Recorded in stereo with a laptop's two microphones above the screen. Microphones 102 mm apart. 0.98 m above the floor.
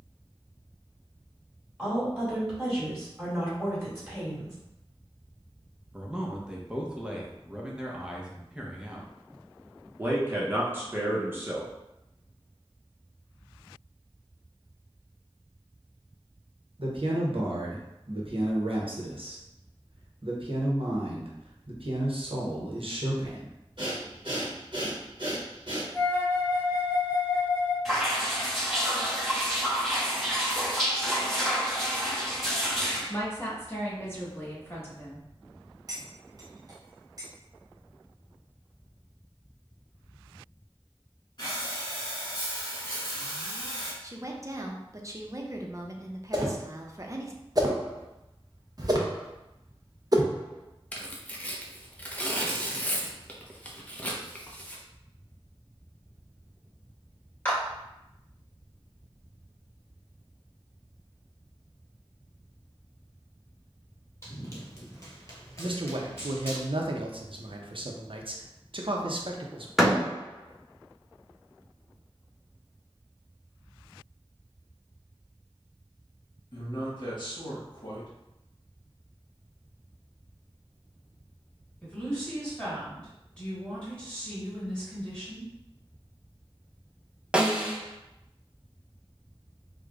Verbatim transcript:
All other pleasures are not worth its pains. For a moment they both lay, rubbing their eyes and peering out. Blake had not spared himself. The piano bard, the piano rhapsodist, the piano mind, the piano soul is Chopin. Mike sat staring miserably in front of him. She went down, but she lingered a moment in the peristyle for any... Mister Weck, who had had nothing else in his mind for several nights, took off his spectacles. I'm not that sort, quite. If Lucy is found, do you want her to see you in this condition?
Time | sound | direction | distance
1.8 | a woman speaking | centre (ahead or behind) | 1.9 m
5.9 | a man speaking | 10° right (ahead or behind) | 0.7 m
10.0 | a man speaking | 20° right (ahead or behind) | 0.7 m
16.8 | a man speaking | 65° right (ahead or behind) | 0.8 m
23.8 | breathing | 50° right (ahead or behind) | 1.0 m
25.9 | a flute | 20° left (ahead or behind) | 0.7 m
27.9 | dripping | centre (ahead or behind) | 1.9 m
33.1 | a woman speaking | 25° left (ahead or behind) | 1.3 m
35.9 | cutlery clinking | 40° right (ahead or behind) | 0.6 m
41.4 | breathing | 45° left (ahead or behind) | 1.7 m
44.0 | a woman speaking | 30° right (ahead or behind) | 0.6 m
46.3 | a whoosh | 40° right (ahead or behind) | 0.5 m
50.9 | tearing paper | 15° left (ahead or behind) | 0.6 m
57.5 | a clap | 20° left (ahead or behind) | 1.2 m
64.2 | running footsteps | 30° left (ahead or behind) | 1.7 m
65.6 | a man speaking | 60° right (ahead or behind) | 0.6 m
69.8 | a door slam | centre (ahead or behind) | 1.4 m
76.5 | a man speaking | 50° left (ahead or behind) | 1.3 m
81.8 | a woman speaking | 10° left (ahead or behind) | 1.4 m
87.3 | a snare drum | 10° right (ahead or behind) | 0.5 m